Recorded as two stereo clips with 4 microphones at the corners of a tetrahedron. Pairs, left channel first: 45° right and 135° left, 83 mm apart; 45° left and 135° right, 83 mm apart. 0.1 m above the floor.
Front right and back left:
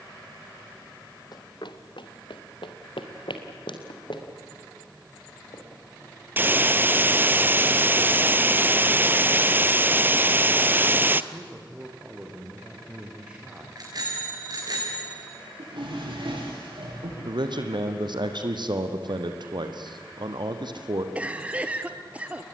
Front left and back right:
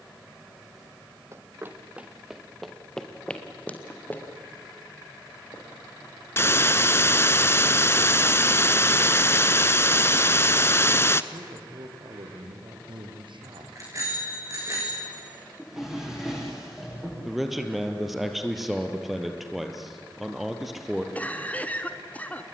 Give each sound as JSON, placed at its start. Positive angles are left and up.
{"t": 1.3, "sound": "running footsteps", "azimuth_deg": -80, "distance_m": 1.6}
{"t": 6.4, "sound": "a hiss", "azimuth_deg": 85, "distance_m": 0.6}
{"t": 11.3, "sound": "a man speaking", "azimuth_deg": -150, "distance_m": 4.5}
{"t": 13.8, "sound": "a bicycle bell", "azimuth_deg": 175, "distance_m": 7.5}
{"t": 15.6, "sound": "a drawer", "azimuth_deg": 140, "distance_m": 9.0}
{"t": 17.2, "sound": "a man speaking", "azimuth_deg": 135, "distance_m": 2.5}
{"t": 21.1, "sound": "a cough", "azimuth_deg": 90, "distance_m": 1.1}